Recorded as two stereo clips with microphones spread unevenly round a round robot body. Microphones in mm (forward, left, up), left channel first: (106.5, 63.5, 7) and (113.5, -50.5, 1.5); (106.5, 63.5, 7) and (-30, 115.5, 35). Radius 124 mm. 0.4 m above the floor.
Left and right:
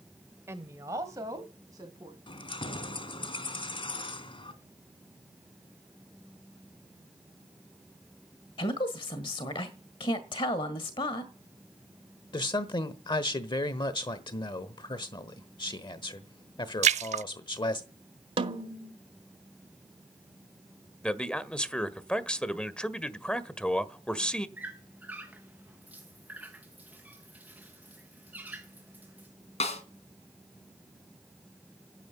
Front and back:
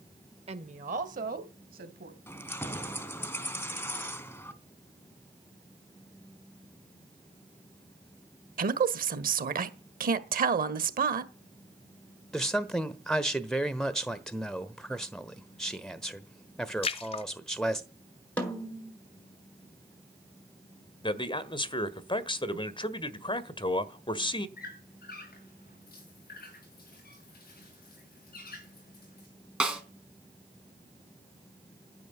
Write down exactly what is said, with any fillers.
And me also, said Porky. Chemicals of some sort. I can't tell on the spot. There's something I should very much like to know personally, she answered, after a pause which lasted. That the atmospheric effects that have been attributed to Krakatoa were seen.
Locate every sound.
0.5 s a woman speaking: 150° right, 1.1 m; by 2.2 s 155° right, 3 m
2.3 s keys jangling: 55° left, 2.5 m
8.6 s a woman speaking: 145° left, 1.6 m
12.3 s a man speaking: 55° left, 1.2 m
16.8 s a splash: 75° right, 0.5 m
18.4 s a snare drum: 90° right, 1.4 m
21.0 s a man speaking: 15° left, 1.6 m
24.6 s a squeak: 10° right, 6 m
29.6 s a snare drum: 75° left, 4 m